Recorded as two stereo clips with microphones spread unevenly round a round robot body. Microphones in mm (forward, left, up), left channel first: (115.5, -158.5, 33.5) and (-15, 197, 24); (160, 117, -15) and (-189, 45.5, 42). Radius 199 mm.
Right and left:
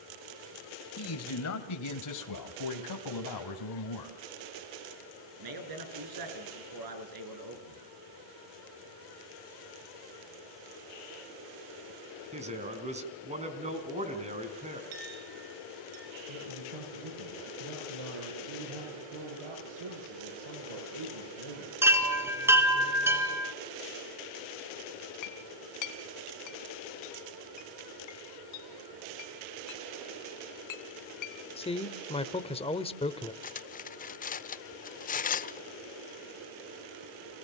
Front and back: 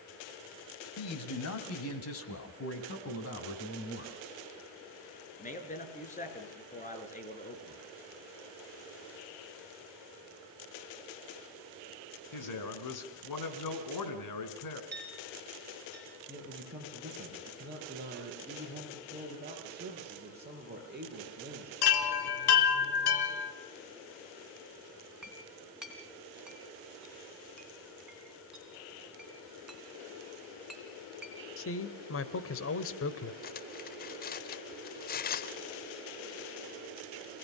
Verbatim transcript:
Seeds do not begin to swell for a couple of hours or more. It may have been a few seconds before I was able to open them. His errand was one of no ordinary pip. Yeah, we trust the difference. Because in our, we have to go without the services of some of our agents members. See, my book has always spoken it.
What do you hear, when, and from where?
1.0 s a man speaking: 20° right, 2 m; by 4.2 s 50° right, 3 m
5.4 s a man speaking: 80° left, 5 m
12.3 s a man speaking: 40° left, 4.5 m
14.9 s a clink: 130° left, 7 m
16.3 s a man speaking: 130° left, 8 m
21.8 s a chime: 25° left, 2.5 m
25.2 s a clink: 75° right, 3 m
31.6 s a man speaking: straight ahead, 1.2 m
33.4 s cutlery clinking: 15° right, 0.5 m